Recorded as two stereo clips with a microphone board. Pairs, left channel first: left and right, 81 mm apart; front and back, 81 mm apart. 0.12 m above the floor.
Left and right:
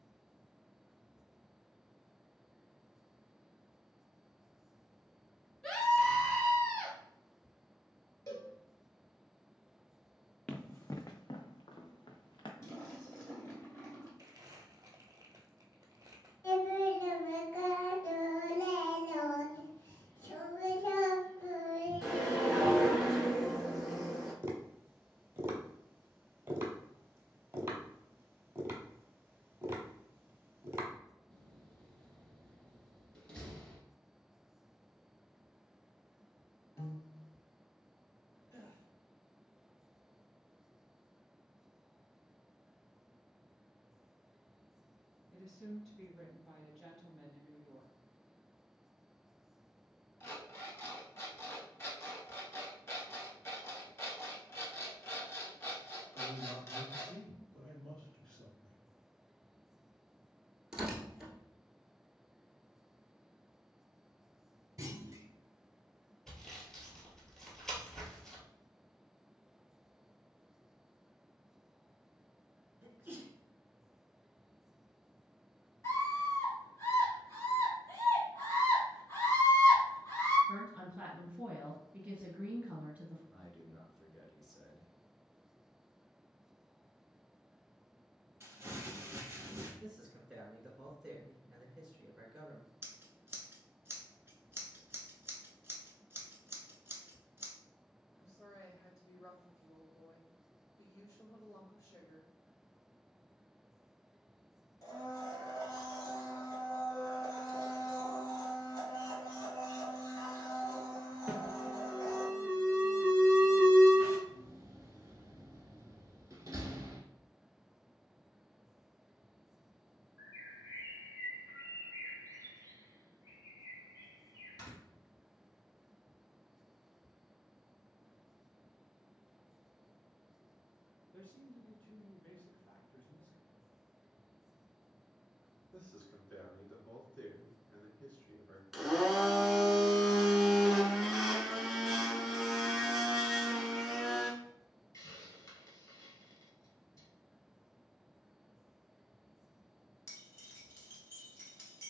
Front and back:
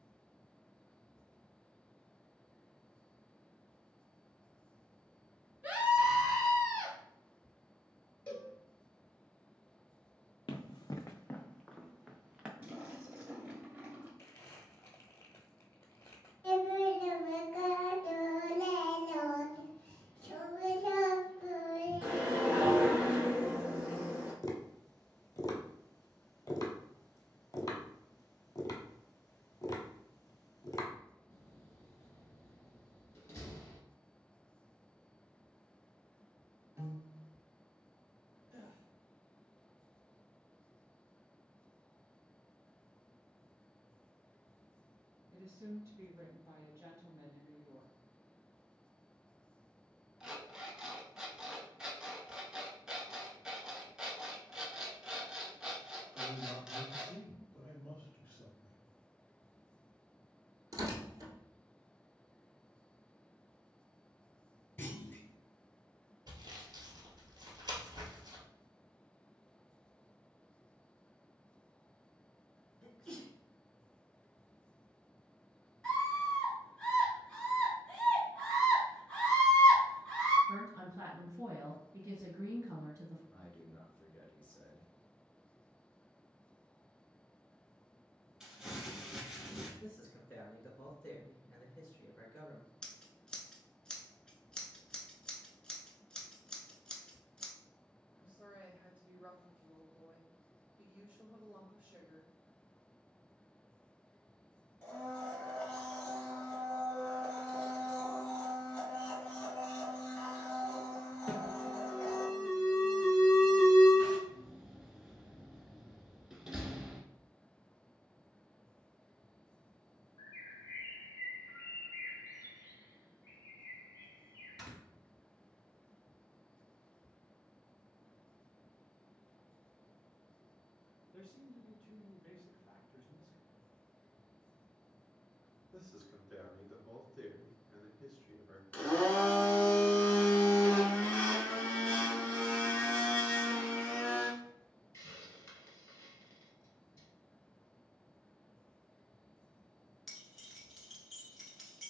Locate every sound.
5.6 s a scream: 160° left, 1.1 m; by 7.0 s 45° left, 1.3 m
8.3 s a cowbell: 65° left, 1.8 m
10.5 s running footsteps: 15° left, 0.5 m; by 12.5 s 105° left, 1.0 m
12.6 s a splash: 115° left, 1.9 m
14.2 s crumpling: 50° right, 0.9 m
16.4 s singing: 60° left, 1.8 m
22.0 s a whoosh: 175° right, 1.7 m
24.4 s tapping: 35° right, 0.9 m
31.3 s a door slam: 20° left, 1.4 m
36.8 s a piano: 135° left, 0.7 m
38.5 s a gasp: 140° left, 1.8 m
45.3 s a woman speaking: 175° left, 2.0 m
50.2 s an alarm clock: 110° left, 0.9 m
56.1 s a man speaking: 25° left, 1.7 m
60.7 s tearing paper: 170° right, 1.0 m
64.8 s a clunk: 55° right, 0.9 m
66.3 s sawing: 175° left, 1.2 m
72.8 s a sneeze: 70° right, 1.5 m
75.8 s a scream: 75° left, 1.9 m
80.5 s a woman speaking: 160° right, 2.0 m
83.3 s a man speaking: 5° left, 1.1 m
88.4 s crumpling: 105° right, 1.3 m
89.8 s a man speaking: 20° right, 1.2 m
92.8 s scissors: 70° right, 0.6 m
98.2 s a woman speaking: 120° left, 1.6 m
104.8 s a blender: 65° left, 1.8 m
111.3 s an alarm: 95° right, 2.0 m
114.3 s a door slam: 100° right, 1.0 m
120.2 s a bird: 40° right, 0.6 m
124.6 s snoring: 90° left, 1.9 m
131.1 s a man speaking: 55° left, 1.1 m
135.7 s a man speaking: 80° left, 1.2 m
138.7 s a blender: 10° right, 0.9 m
144.9 s a hiss: 55° left, 1.6 m
150.1 s keys jangling: 95° left, 1.3 m